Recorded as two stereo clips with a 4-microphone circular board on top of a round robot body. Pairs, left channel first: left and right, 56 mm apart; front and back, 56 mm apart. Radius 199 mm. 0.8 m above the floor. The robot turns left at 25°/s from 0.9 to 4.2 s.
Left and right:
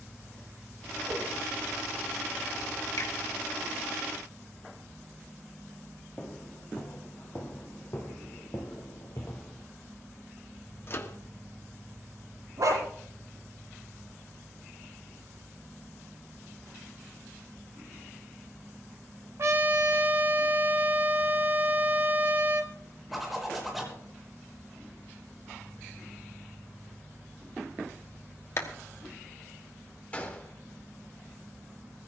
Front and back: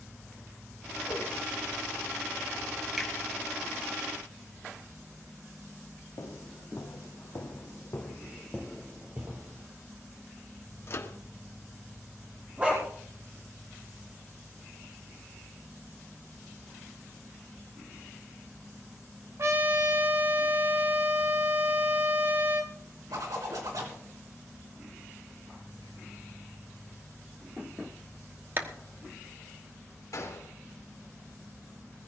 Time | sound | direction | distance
1.1 | a whoosh | 45° right | 7.5 m
3.0 | a finger snap | 95° left | 2.5 m
6.2 | footsteps | 30° left | 1.9 m
10.9 | a microwave | 40° left | 1.3 m
12.6 | a dog barking | 110° right | 9 m
19.4 | a trumpet | 135° right | 0.8 m
23.1 | a zipper | straight behind | 3.5 m
28.6 | a clap | 130° left | 1.3 m
30.1 | a gunshot | 25° left | 3.5 m